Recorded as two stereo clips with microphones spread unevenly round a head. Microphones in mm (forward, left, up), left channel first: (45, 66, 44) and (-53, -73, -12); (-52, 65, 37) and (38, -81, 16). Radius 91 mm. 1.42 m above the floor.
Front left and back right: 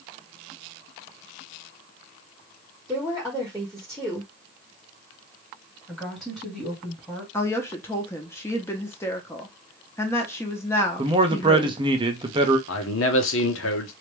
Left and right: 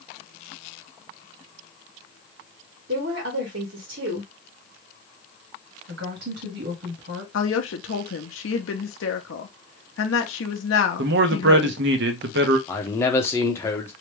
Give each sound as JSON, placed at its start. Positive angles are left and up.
{"t": 2.9, "sound": "a woman speaking", "azimuth_deg": -35, "distance_m": 1.6}
{"t": 5.9, "sound": "a woman speaking", "azimuth_deg": -30, "distance_m": 2.0}
{"t": 7.3, "sound": "a woman speaking", "azimuth_deg": 125, "distance_m": 0.8}
{"t": 11.0, "sound": "a man speaking", "azimuth_deg": -65, "distance_m": 0.9}
{"t": 12.7, "sound": "a man speaking", "azimuth_deg": 45, "distance_m": 1.1}